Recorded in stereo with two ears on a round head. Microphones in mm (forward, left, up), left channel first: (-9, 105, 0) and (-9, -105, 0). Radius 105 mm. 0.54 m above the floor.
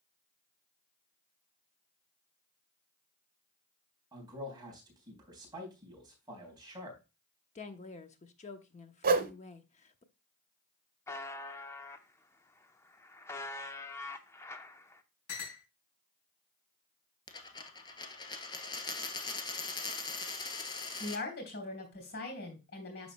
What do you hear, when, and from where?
4.1 s a man speaking: 15° right (ahead or behind), 3.5 m
7.5 s a woman speaking: 30° left (ahead or behind), 0.9 m
9.0 s a whoosh: 40° right (ahead or behind), 0.7 m
11.1 s a buzzer: 10° left (ahead or behind), 0.6 m
15.3 s a clink: 80° left, 3.5 m
17.3 s a dropped coin: 20° left (ahead or behind), 1.1 m
21.0 s a woman speaking: 45° left (ahead or behind), 3 m